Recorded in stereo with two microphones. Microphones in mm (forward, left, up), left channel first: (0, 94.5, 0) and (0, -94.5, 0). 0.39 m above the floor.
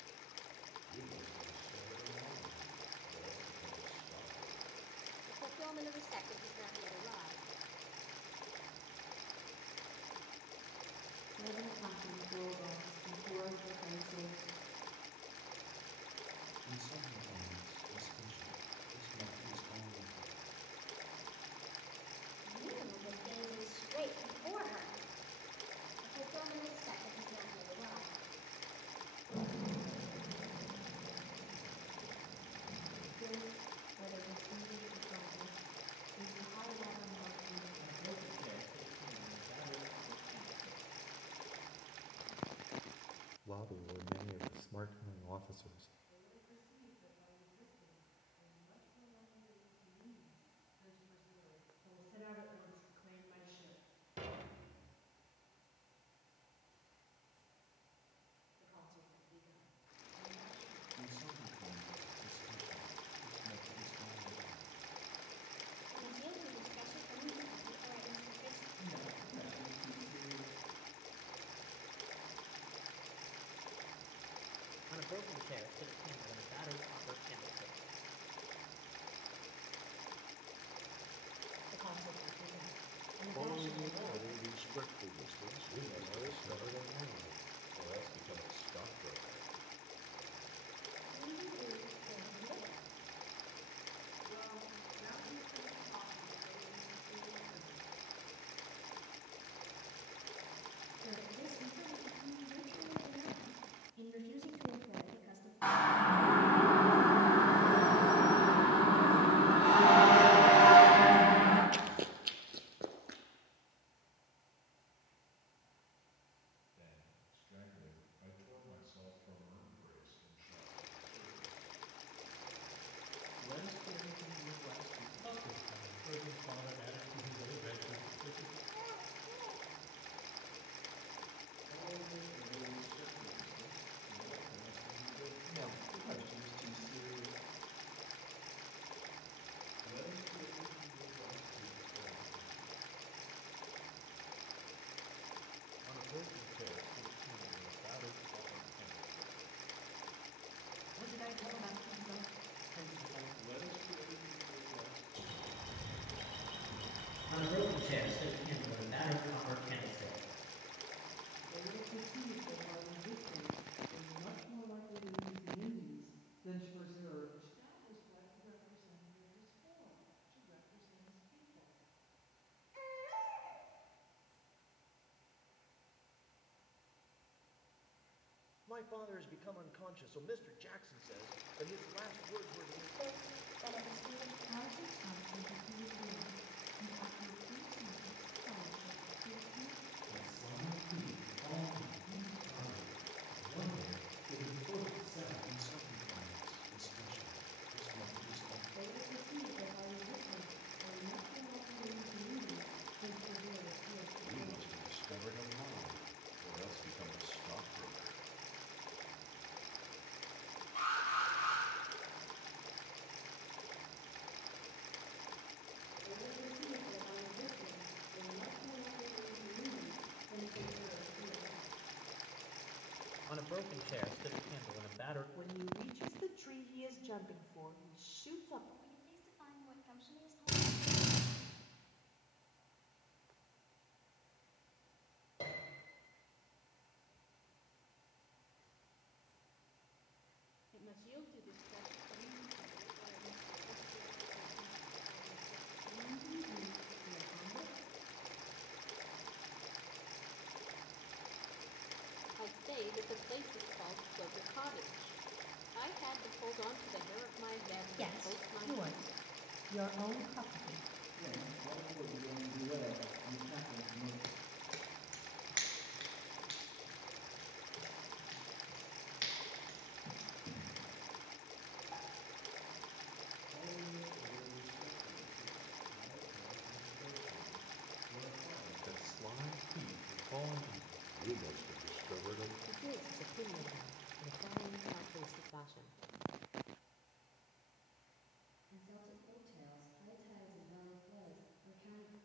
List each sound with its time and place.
0.8 s a man speaking: 45° left (ahead or behind), 6.5 m
5.3 s a woman speaking: centre (ahead or behind), 0.9 m
11.3 s a woman speaking: 10° left (ahead or behind), 3.5 m
16.6 s a man speaking: 35° right (ahead or behind), 1.9 m
22.4 s a woman speaking: 5° right (ahead or behind), 2.0 m
26.0 s a woman speaking: 20° right (ahead or behind), 4 m
29.3 s a door slam: 20° left (ahead or behind), 8.5 m
33.2 s a woman speaking: 30° left (ahead or behind), 8 m
37.8 s a man speaking: 70° right (ahead or behind), 8 m
43.5 s a man speaking: 25° left (ahead or behind), 0.9 m
46.0 s a woman speaking: 80° left, 6.5 m
51.8 s a woman speaking: 55° right (ahead or behind), 5.5 m
54.2 s dishes clattering: 40° right (ahead or behind), 0.9 m
58.6 s a woman speaking: 60° right (ahead or behind), 5.5 m
61.0 s a man speaking: 10° right (ahead or behind), 2.5 m
65.9 s a woman speaking: 45° right (ahead or behind), 1.9 m
68.8 s a woman speaking: 75° left (ahead or behind), 8.5 m
74.9 s a man speaking: 10° right (ahead or behind), 1.2 m
81.7 s a woman speaking: 40° right (ahead or behind), 1.6 m
83.3 s a man speaking: 5° right (ahead or behind), 0.8 m
85.7 s a man speaking: 35° right (ahead or behind), 1.2 m
91.0 s a woman speaking: 50° right (ahead or behind), 2 m
94.3 s a woman speaking: 80° left, 5 m
101.0 s a woman speaking: 70° right (ahead or behind), 2.5 m
105.6 s a siren: 10° left (ahead or behind), 4.5 m; by 111.6 s 50° left (ahead or behind), 4 m
111.7 s running footsteps: 45° right (ahead or behind), 0.6 m; by 113.2 s 60° right (ahead or behind), 1.4 m
116.8 s a man speaking: 50° right (ahead or behind), 6.5 m
123.4 s a man speaking: 25° left (ahead or behind), 2.5 m
125.2 s a man speaking: 10° left (ahead or behind), 6.5 m
128.7 s a child speaking: 45° right (ahead or behind), 1.0 m
131.7 s a man speaking: 65° left (ahead or behind), 8.5 m
135.5 s a woman speaking: 30° right (ahead or behind), 3 m
139.8 s a man speaking: 45° right (ahead or behind), 3 m
145.8 s a man speaking: 25° right (ahead or behind), 1.4 m
151.0 s a man speaking: 5° left (ahead or behind), 3 m
153.4 s a man speaking: 45° right (ahead or behind), 3 m
155.2 s a bird: 45° right (ahead or behind), 5.5 m
157.3 s a man speaking: 75° left (ahead or behind), 6.5 m
161.4 s a woman speaking: 40° left (ahead or behind), 4 m
167.6 s a woman speaking: 60° right (ahead or behind), 5 m
172.7 s a baby crying: 45° right (ahead or behind), 2.5 m
178.7 s a man speaking: 5° left (ahead or behind), 1.1 m
183.0 s a woman speaking: 5° right (ahead or behind), 2 m
184.5 s a woman speaking: 10° left (ahead or behind), 3 m
190.1 s a man speaking: 25° left (ahead or behind), 6.5 m
195.4 s a man speaking: centre (ahead or behind), 1.6 m
198.7 s a woman speaking: 70° right (ahead or behind), 3 m
204.2 s a man speaking: 5° right (ahead or behind), 2 m
210.8 s an alarm: 45° left (ahead or behind), 8.5 m
216.0 s a woman speaking: 60° left (ahead or behind), 4.5 m
220.6 s a drawer: 60° left (ahead or behind), 3.5 m
223.3 s a man speaking: 10° left (ahead or behind), 1.1 m
225.3 s a woman speaking: 30° left (ahead or behind), 1.3 m
228.8 s a woman speaking: centre (ahead or behind), 3 m
230.5 s a drill: 40° left (ahead or behind), 1.8 m
235.4 s a piano: 40° left (ahead or behind), 3.5 m
240.7 s a woman speaking: 40° left (ahead or behind), 1.0 m
245.9 s a woman speaking: 10° left (ahead or behind), 3 m
252.4 s a woman speaking: 25° left (ahead or behind), 0.9 m
258.0 s a woman speaking: 5° right (ahead or behind), 1.8 m
261.2 s a man speaking: 15° right (ahead or behind), 3.5 m
264.2 s footsteps: 65° right (ahead or behind), 0.8 m; by 270.3 s 85° right, 5.5 m
270.5 s an explosion: 25° left (ahead or behind), 5.5 m
271.9 s a pop: 5° left (ahead or behind), 5 m
273.5 s a man speaking: 40° right (ahead or behind), 4.5 m
278.9 s a man speaking: 25° right (ahead or behind), 1.3 m
281.1 s a man speaking: 20° right (ahead or behind), 1.1 m
282.7 s a woman speaking: 20° left (ahead or behind), 0.9 m
288.7 s a woman speaking: 80° right, 6.5 m